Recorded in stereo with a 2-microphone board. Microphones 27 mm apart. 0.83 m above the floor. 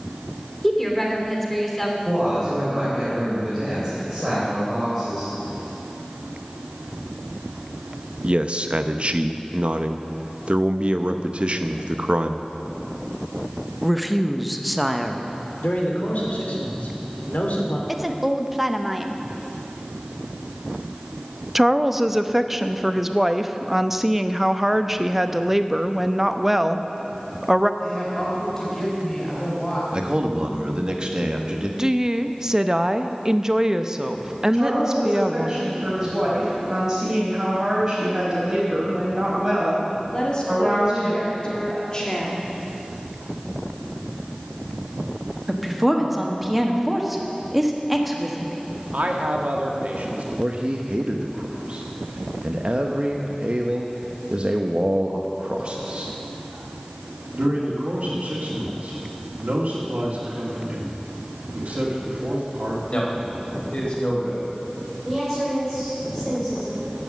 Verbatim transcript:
Keep your record pits for yourself. 哇，这位買嘅 record pits several boxes. Yes, added she, nodding. There won't be a repetition of the crime. Refuse, sire. During the course of six months, no supply... It's an old plan of mine. Charles's affection for his wife, on seeing how hard she had to labor when not well, I called upon her the next day after dinner. Do you, said I, enjoy yourself, and let this be our affection for his wife, on seeing how hard she had to labor when not well, let us arouse her chant. Her performance on the pianoforte is exquisite. I have other patients. For he hated the cruise, and every paling is a wall of crosses. During the course of six months, no supplies had come from him, except the fourth part. No, it is no good. The answer is cynicism.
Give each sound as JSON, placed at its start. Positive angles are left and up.
{"t": 0.6, "sound": "a woman speaking", "side_deg": 15, "distance_m": 3.0}
{"t": 2.0, "sound": "a woman speaking", "side_deg": -15, "distance_m": 3.5}
{"t": 8.2, "sound": "a man speaking", "side_deg": -45, "distance_m": 0.6}
{"t": 13.8, "sound": "a woman speaking", "side_deg": 0, "distance_m": 0.7}
{"t": 15.6, "sound": "a man speaking", "side_deg": 65, "distance_m": 3.0}
{"t": 17.9, "sound": "a woman speaking", "side_deg": -5, "distance_m": 0.7}
{"t": 21.6, "sound": "a woman speaking", "side_deg": -5, "distance_m": 0.6}
{"t": 27.8, "sound": "a woman speaking", "side_deg": 20, "distance_m": 3.5}
{"t": 29.9, "sound": "a man speaking", "side_deg": -35, "distance_m": 1.3}
{"t": 31.8, "sound": "a woman speaking", "side_deg": -20, "distance_m": 0.6}
{"t": 34.5, "sound": "a woman speaking", "side_deg": -25, "distance_m": 5.5}
{"t": 40.1, "sound": "a woman speaking", "side_deg": 30, "distance_m": 1.7}
{"t": 45.5, "sound": "a woman speaking", "side_deg": 0, "distance_m": 1.4}
{"t": 48.9, "sound": "a man speaking", "side_deg": -65, "distance_m": 1.7}
{"t": 50.4, "sound": "a man speaking", "side_deg": -45, "distance_m": 0.8}
{"t": 57.4, "sound": "a man speaking", "side_deg": -70, "distance_m": 2.5}
{"t": 62.9, "sound": "a man speaking", "side_deg": 50, "distance_m": 3.5}
{"t": 65.0, "sound": "a woman speaking", "side_deg": 0, "distance_m": 4.0}